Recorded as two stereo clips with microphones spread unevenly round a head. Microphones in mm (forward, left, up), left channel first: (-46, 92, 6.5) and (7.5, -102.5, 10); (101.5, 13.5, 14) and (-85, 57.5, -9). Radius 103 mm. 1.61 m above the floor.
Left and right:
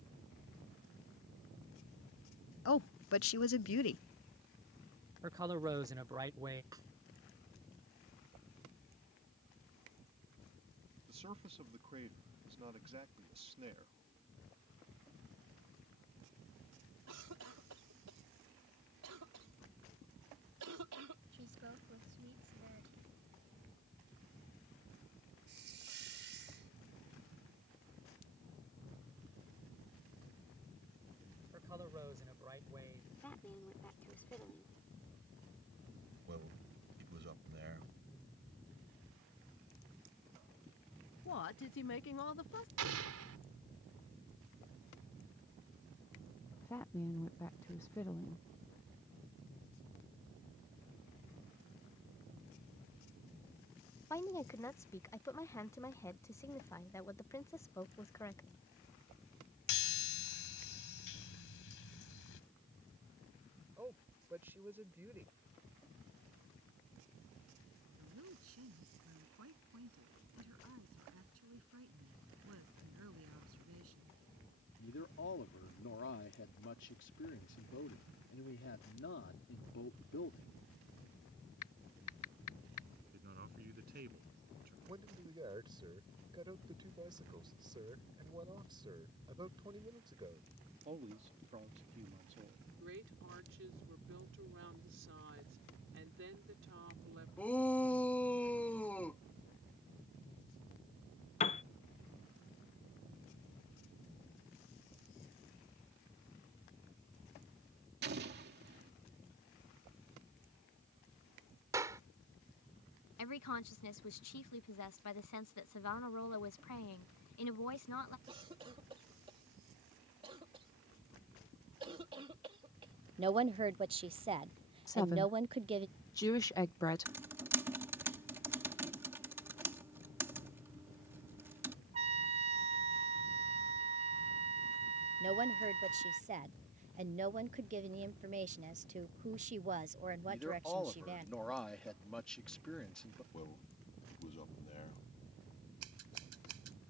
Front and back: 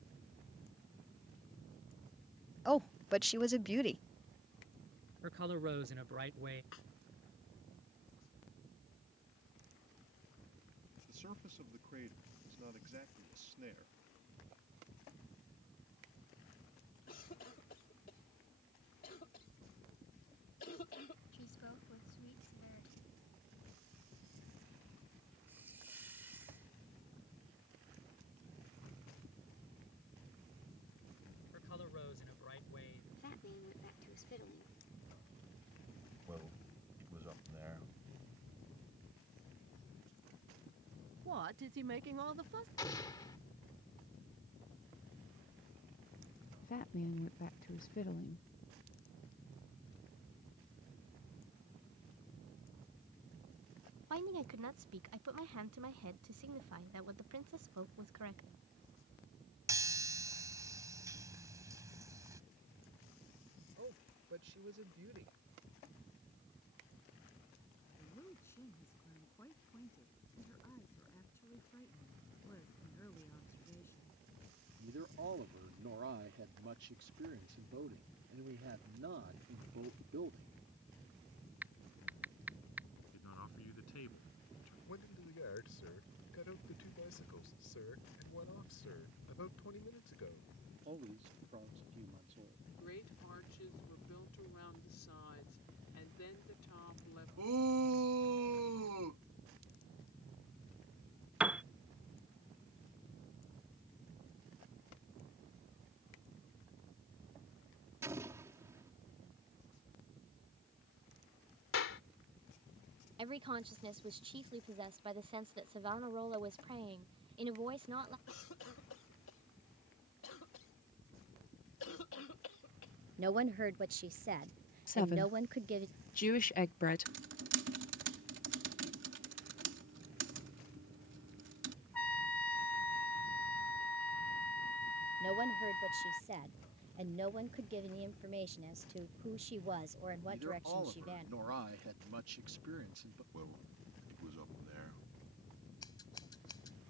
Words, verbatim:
Oh, but she was a beauty. Her color rose in a bright wake. The surface of the crater is not exactly a snare. She spoke with sweet severity. Her color rose in a bright wave. The fat man went back to his fiddling. Well, it was up there. What is he making all the fuss? Fat man went back to his fiddling. Finding I could not speak, I put my hand to my head to signify that what the princess spoke was correct. Oh, but she was a beauty. Her little chins turned quite pointed, and her eyes were actually frightening, was an earlier observation. Neither Oliver nor I had much experience in boating, and we had none in boat building. Did not offer you the table. Went into the yard, sir, got out the two bicycles, sir, and went off, sir, about twenty minutes ago. Always frogs a few months old. Great arches were built around the sides, and then the top left... Ooh! Every consciousness was chiefly possessed by the sense that Savonarola was praying, in a voice not like... No one heard what she said, Seven. And no one could give it... Jewish egg bread. No one heard what she said, and no one could give any information as to who she was or in what Neither direction Oliver she vanished. Nor I had much experience in... Well, it was up in there.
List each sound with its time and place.
2.6 s a woman speaking: 75° left
5.2 s a man speaking: 150° right
6.7 s a snare drum: straight ahead
11.1 s a man speaking: 135° right
17.1 s a cough: 65° right
21.3 s a woman speaking: 35° right
25.5 s a hiss: 110° right
31.5 s a man speaking: straight ahead
33.2 s a woman speaking: 25° left
36.3 s a man speaking: 110° right
41.2 s a woman speaking: 135° left
42.8 s an explosion: 85° right
46.6 s a woman speaking: 30° left
54.1 s a woman speaking: straight behind
59.7 s a chime: 90° left
63.8 s a woman speaking: 155° right
68.0 s a woman speaking: 90° right
74.8 s a man speaking: 140° left
81.6 s typing on a keyboard: 85° left
83.1 s a man speaking: 25° right
84.9 s a man speaking: 5° right
90.8 s a man speaking: 130° right
92.8 s a woman speaking: 40° right
97.4 s a shout: 170° right
101.4 s a piano: 75° left
108.0 s an explosion: 115° right
111.7 s a clap: straight ahead
113.2 s a woman speaking: 105° left
118.3 s a cough: 5° right
123.2 s a woman speaking: 140° right
124.9 s a woman speaking: 30° left
127.0 s typing on a keyboard: 155° right
131.9 s a trumpet: 75° right
135.2 s a woman speaking: 130° right
140.3 s a man speaking: 170° right
143.3 s a man speaking: 165° left
145.8 s scissors: 85° right